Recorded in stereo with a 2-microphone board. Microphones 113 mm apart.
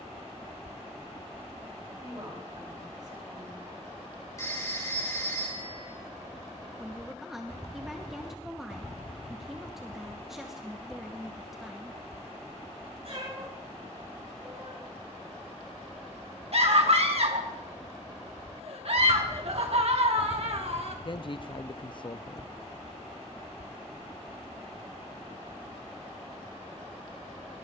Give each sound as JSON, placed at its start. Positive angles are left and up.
{"t": 2.0, "sound": "a woman speaking", "side_deg": -35, "distance_m": 4.0}
{"t": 4.4, "sound": "a phone ringing", "side_deg": 25, "distance_m": 3.0}
{"t": 6.8, "sound": "a woman speaking", "side_deg": -5, "distance_m": 1.0}
{"t": 13.1, "sound": "a cat meowing", "side_deg": -55, "distance_m": 5.5}
{"t": 16.5, "sound": "a scream", "side_deg": -55, "distance_m": 1.5}
{"t": 21.1, "sound": "a man speaking", "side_deg": 45, "distance_m": 0.6}